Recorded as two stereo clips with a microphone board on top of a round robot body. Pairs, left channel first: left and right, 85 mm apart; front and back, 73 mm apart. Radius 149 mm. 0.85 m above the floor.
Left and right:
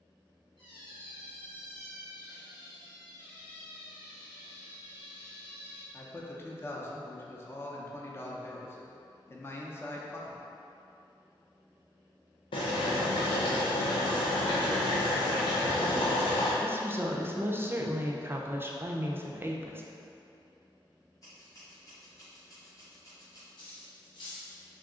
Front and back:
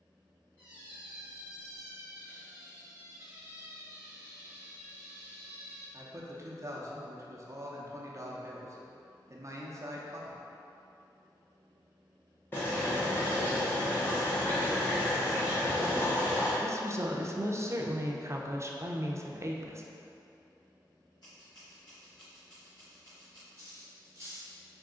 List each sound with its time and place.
0.6 s a squeak: 70° left, 0.7 m
5.9 s a man speaking: 145° left, 0.8 m
12.5 s boiling: 65° left, 0.5 m
16.6 s a woman speaking: 145° right, 0.6 m
21.2 s scissors: 35° left, 1.5 m
23.6 s cutlery clinking: 120° left, 1.3 m